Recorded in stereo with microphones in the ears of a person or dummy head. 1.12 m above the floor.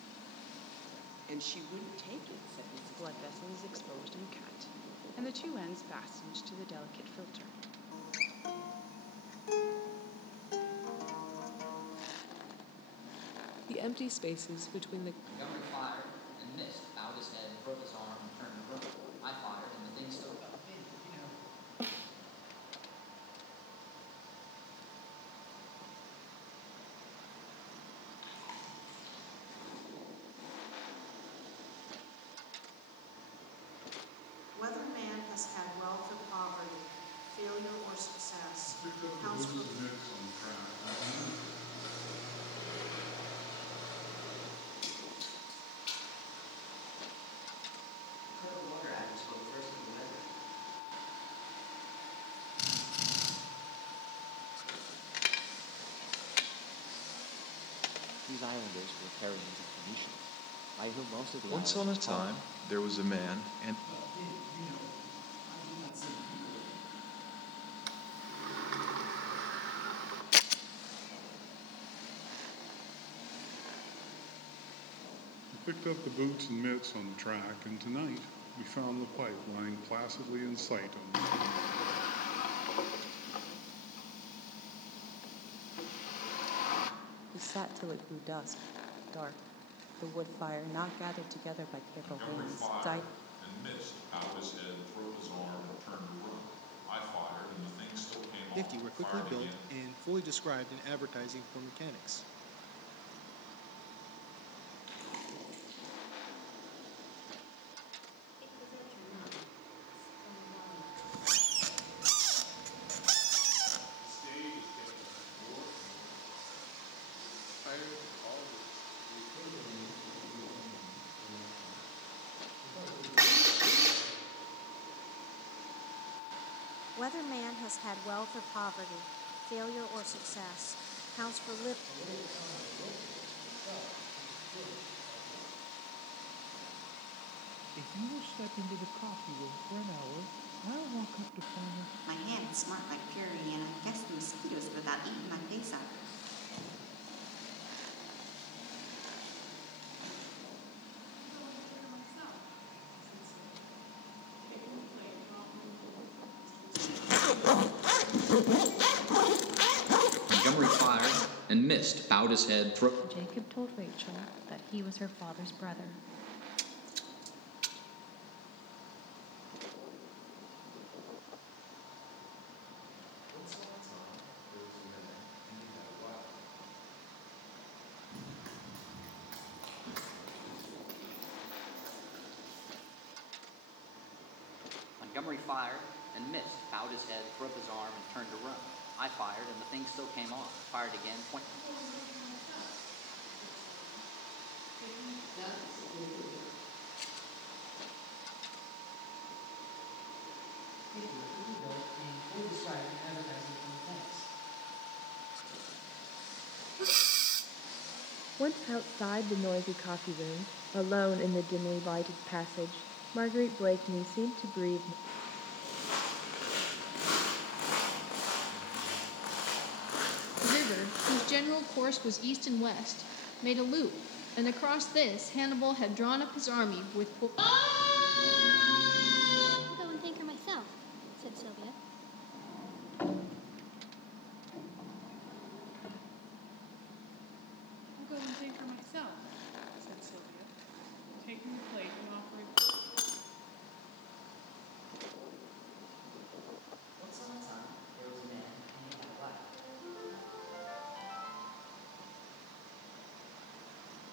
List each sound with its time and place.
1.3 s a woman speaking: 50° right (ahead or behind), 1.5 m; by 3.5 s 20° right (ahead or behind), 3 m
2.9 s a woman speaking: 5° right (ahead or behind), 1.2 m
7.9 s a guitar: 60° left (ahead or behind), 0.7 m
13.7 s a woman speaking: 25° left (ahead or behind), 0.6 m
15.2 s a man speaking: 20° left (ahead or behind), 7.5 m
20.4 s a man speaking: 5° right (ahead or behind), 8 m
21.8 s a snare drum: 15° right (ahead or behind), 1.1 m
28.2 s chewing: 25° left (ahead or behind), 5 m
34.6 s a woman speaking: 75° right (ahead or behind), 4 m
38.7 s a man speaking: 80° left, 8 m
40.8 s a squeak: 25° left (ahead or behind), 4.5 m
44.6 s a splash: 25° left (ahead or behind), 7.5 m
48.3 s a man speaking: 75° left (ahead or behind), 9 m
52.6 s a drill: 50° left (ahead or behind), 4 m
54.7 s a dropped coin: 60° left (ahead or behind), 1.2 m
58.3 s a man speaking: 20° right (ahead or behind), 1.1 m
61.5 s a man speaking: 5° right (ahead or behind), 1.2 m
63.9 s a man speaking: 60° left (ahead or behind), 10 m
67.9 s a sliding door: 60° right (ahead or behind), 1.5 m
70.3 s scissors: 60° left (ahead or behind), 0.7 m
75.5 s a man speaking: 45° right (ahead or behind), 1.0 m
81.1 s a sliding door: 40° left (ahead or behind), 1.2 m
87.3 s a woman speaking: 15° right (ahead or behind), 0.8 m
92.0 s a man speaking: 80° left, 6.5 m
98.5 s a man speaking: 55° right (ahead or behind), 0.6 m
104.9 s chewing: 50° right (ahead or behind), 4 m
108.4 s a woman speaking: 45° left (ahead or behind), 5 m
111.0 s a squeak: 70° right (ahead or behind), 1.1 m
114.0 s a man speaking: 25° left (ahead or behind), 10 m
117.7 s a man speaking: 45° left (ahead or behind), 3 m
119.3 s a man speaking: 25° right (ahead or behind), 4.5 m
123.2 s a drill: 20° right (ahead or behind), 3.5 m
127.0 s a woman speaking: 10° left (ahead or behind), 0.6 m
131.9 s a man speaking: 40° right (ahead or behind), 5 m
137.8 s a man speaking: 40° right (ahead or behind), 0.6 m
142.1 s a woman speaking: 75° right (ahead or behind), 3 m
146.3 s a drawer: 30° right (ahead or behind), 4 m
151.2 s a woman speaking: 80° right, 4 m
156.8 s a zipper: 70° left (ahead or behind), 1.0 m
160.3 s a man speaking: 60° right (ahead or behind), 1.3 m
163.0 s a woman speaking: 10° left (ahead or behind), 1.4 m
166.3 s a splash: 50° right (ahead or behind), 1.2 m
173.3 s a man speaking: 60° left (ahead or behind), 5.5 m
178.1 s running footsteps: 75° right (ahead or behind), 4.5 m; by 183.2 s 50° right (ahead or behind), 6 m
185.0 s a man speaking: 15° right (ahead or behind), 2.5 m
191.5 s a woman speaking: 60° right (ahead or behind), 5.5 m
195.3 s a woman speaking: centre (ahead or behind), 10 m
197.0 s scissors: 55° left (ahead or behind), 2.5 m
200.9 s a man speaking: 20° left (ahead or behind), 9 m
206.8 s breathing: 45° right (ahead or behind), 0.7 m
208.4 s a woman speaking: 5° left (ahead or behind), 0.6 m
215.0 s footsteps: 50° left (ahead or behind), 9 m; by 221.4 s 80° left, 6 m
220.4 s a woman speaking: 45° left (ahead or behind), 0.9 m
227.4 s a siren: 30° left (ahead or behind), 3.5 m; by 229.6 s 60° left (ahead or behind), 3 m
229.7 s a woman speaking: 30° right (ahead or behind), 0.9 m
232.3 s a sliding door: 20° left (ahead or behind), 1.9 m
238.0 s a woman speaking: 55° right (ahead or behind), 2.5 m
242.6 s breaking glass: 30° left (ahead or behind), 1.1 m
247.0 s a man speaking: 30° right (ahead or behind), 7.5 m
249.5 s a ringtone: 15° right (ahead or behind), 8 m